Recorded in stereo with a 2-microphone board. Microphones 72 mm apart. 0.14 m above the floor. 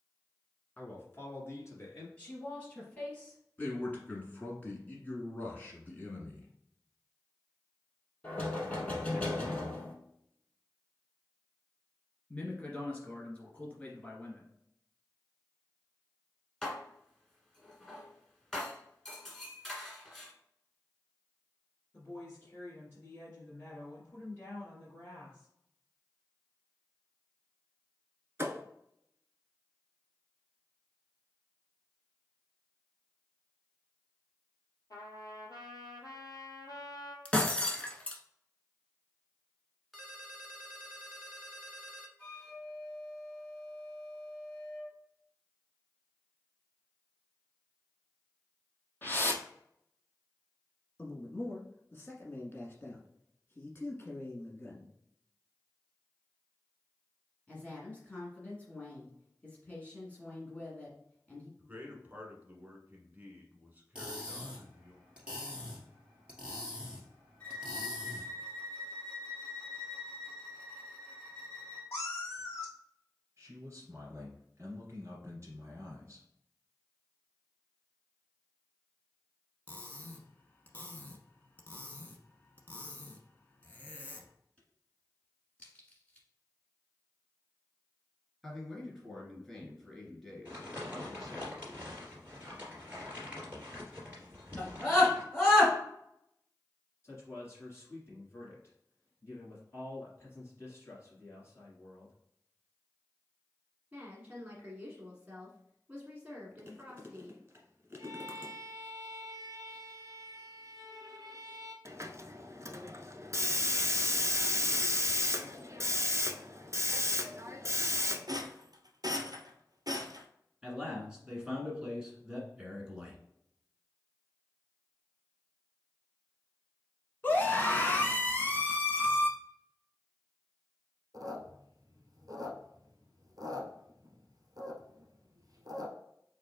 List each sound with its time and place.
0.8 s a man speaking: 25° left (ahead or behind), 1.4 m; by 2.1 s 45° left (ahead or behind), 2.5 m
2.2 s a woman speaking: 25° left (ahead or behind), 2.5 m
3.6 s a man speaking: 25° left (ahead or behind), 1.6 m
8.2 s knocking: 25° left (ahead or behind), 2.5 m
12.3 s a man speaking: 20° left (ahead or behind), 1.8 m
16.6 s dishes clattering: 5° left (ahead or behind), 1.1 m
21.9 s a woman speaking: 30° left (ahead or behind), 2.0 m
28.4 s a thud: 35° right (ahead or behind), 0.6 m
34.9 s a trumpet: 50° left (ahead or behind), 2 m
37.2 s breaking glass: 20° left (ahead or behind), 0.9 m
39.9 s a ringtone: centre (ahead or behind), 1.2 m
42.2 s a flute: 20° left (ahead or behind), 1.5 m
49.0 s a whoosh: 30° left (ahead or behind), 0.7 m
51.0 s a man speaking: 35° left (ahead or behind), 1.3 m
57.5 s a woman speaking: 20° left (ahead or behind), 1.6 m
61.6 s a man speaking: 25° right (ahead or behind), 1.1 m
64.0 s cutlery clinking: 15° right (ahead or behind), 1.8 m
67.4 s a violin: 25° left (ahead or behind), 2 m
71.9 s a cat meowing: 35° left (ahead or behind), 2.0 m
73.4 s a man speaking: 40° right (ahead or behind), 2 m
79.7 s cutlery clinking: 25° left (ahead or behind), 0.9 m
84.6 s a crack: 15° left (ahead or behind), 1.5 m
88.4 s a man speaking: 5° left (ahead or behind), 2 m
90.5 s crumpling: 20° right (ahead or behind), 2.5 m
94.6 s a scream: 20° left (ahead or behind), 1.9 m
97.0 s a man speaking: 40° left (ahead or behind), 1.7 m
103.9 s a woman speaking: 20° right (ahead or behind), 1.1 m
106.6 s chewing: 30° right (ahead or behind), 1.6 m
108.0 s a violin: 55° right (ahead or behind), 1.0 m
111.8 s a hiss: 45° right (ahead or behind), 0.5 m
118.3 s a rattle: 65° right (ahead or behind), 0.8 m
120.6 s a man speaking: 10° right (ahead or behind), 1.5 m
127.2 s a scream: 25° left (ahead or behind), 1.1 m
131.1 s a squeak: 60° right (ahead or behind), 1.1 m